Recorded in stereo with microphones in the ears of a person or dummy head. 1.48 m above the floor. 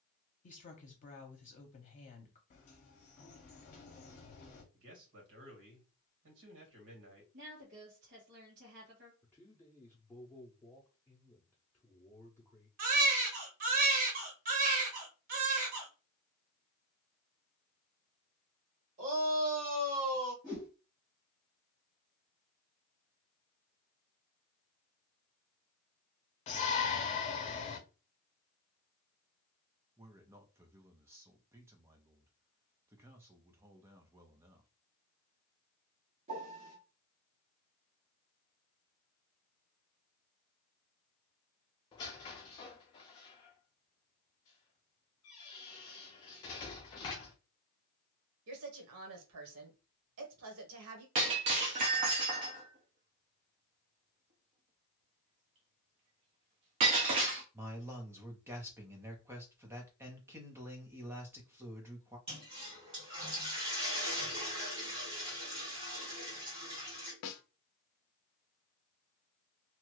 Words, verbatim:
He struck his brow with his open hand. The guests left early, and soon after midnight, Now the ghost has learned to have a ver- For two days, Bobo walked inland toward the great. Oh! Were it not for villainous saltpeter, my lord, the castle would hold out well enough. You're such an honest person. It's pleasant to have you. My lungs were gasping in their quest for that enkindling elastic fluid required.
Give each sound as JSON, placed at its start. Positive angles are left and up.
{"t": 0.4, "sound": "a woman speaking", "side_deg": 40, "distance_m": 0.7}
{"t": 2.5, "sound": "a sliding door", "side_deg": 40, "distance_m": 0.7}
{"t": 4.7, "sound": "a man speaking", "side_deg": -70, "distance_m": 1.9}
{"t": 7.3, "sound": "a woman speaking", "side_deg": -50, "distance_m": 1.3}
{"t": 9.2, "sound": "a man speaking", "side_deg": 10, "distance_m": 0.5}
{"t": 12.8, "sound": "a baby crying", "side_deg": -50, "distance_m": 0.8}
{"t": 19.0, "sound": "a shout", "side_deg": -40, "distance_m": 1.9}
{"t": 20.4, "sound": "a whoosh", "side_deg": -10, "distance_m": 0.9}
{"t": 26.5, "sound": "a shout", "side_deg": 30, "distance_m": 0.6}
{"t": 30.0, "sound": "a man speaking", "side_deg": -15, "distance_m": 0.6}
{"t": 36.3, "sound": "a piano", "side_deg": -40, "distance_m": 1.7}
{"t": 41.9, "sound": "a squeak", "side_deg": 20, "distance_m": 0.5}
{"t": 47.0, "sound": "writing", "side_deg": 15, "distance_m": 0.9}
{"t": 48.5, "sound": "a woman speaking", "side_deg": -80, "distance_m": 1.1}
{"t": 51.1, "sound": "breaking glass", "side_deg": -30, "distance_m": 0.6}
{"t": 57.5, "sound": "a man speaking", "side_deg": -15, "distance_m": 0.8}
{"t": 62.3, "sound": "a toilet flushing", "side_deg": -30, "distance_m": 2.5}
{"t": 67.2, "sound": "a snare drum", "side_deg": 70, "distance_m": 0.6}